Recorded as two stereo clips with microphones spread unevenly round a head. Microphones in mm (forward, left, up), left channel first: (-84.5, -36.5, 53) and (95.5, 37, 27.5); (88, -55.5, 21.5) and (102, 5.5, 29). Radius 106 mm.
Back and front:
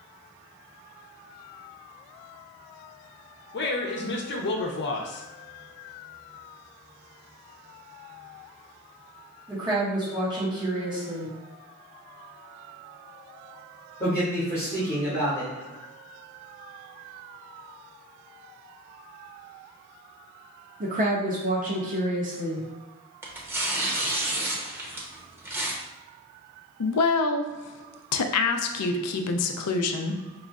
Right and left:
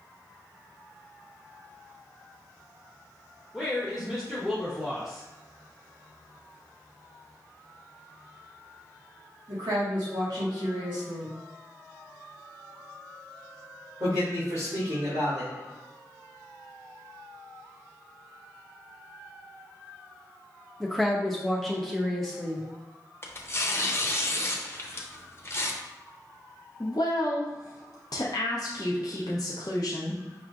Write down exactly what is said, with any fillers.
Where is Mister Wilberfloss? The crowd was watching curiously. Forgive me for speaking about it. The crowd was watching curiously. Well, to ask you to keep in seclusion.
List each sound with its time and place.
3.5 s a woman speaking: 170° left, 0.8 m
9.5 s a woman speaking: 90° left, 1.5 m
14.0 s a man speaking: 125° left, 1.8 m
20.8 s a woman speaking: 20° right, 0.8 m
23.2 s tearing paper: 55° right, 0.8 m
26.8 s a woman speaking: 155° right, 0.5 m